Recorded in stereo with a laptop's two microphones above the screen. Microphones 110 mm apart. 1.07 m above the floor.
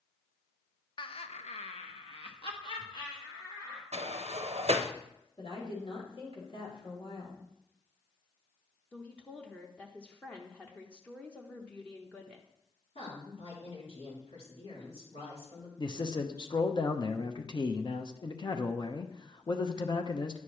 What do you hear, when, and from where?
1.0 s laughter: 45° left (ahead or behind), 0.5 m
3.9 s a sliding door: 70° right (ahead or behind), 0.6 m
5.4 s a woman speaking: 60° left (ahead or behind), 3 m
8.9 s a woman speaking: 15° left (ahead or behind), 0.9 m
12.9 s a woman speaking: 80° left, 3 m
15.8 s a man speaking: 40° left (ahead or behind), 0.8 m